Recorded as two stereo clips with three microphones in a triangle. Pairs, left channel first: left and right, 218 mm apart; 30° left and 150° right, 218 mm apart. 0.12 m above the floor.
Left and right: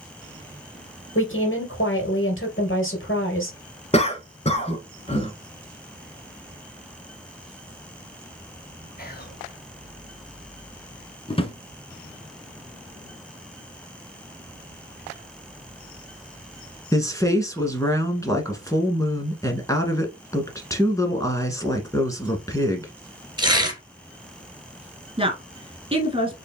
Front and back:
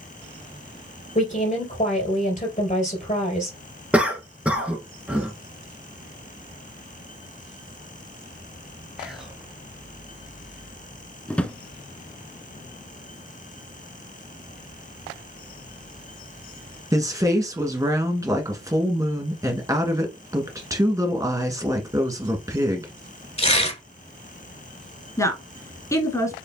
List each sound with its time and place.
1.1 s a woman speaking: 80° left, 3 m
3.9 s a cough: 130° left, 1.4 m
9.0 s whispering: 125° left, 1.9 m
11.3 s a drawer: 105° left, 0.7 m
16.9 s a woman speaking: 150° left, 1.3 m
23.4 s tearing paper: 25° right, 1.1 m
25.2 s a woman speaking: 40° right, 1.5 m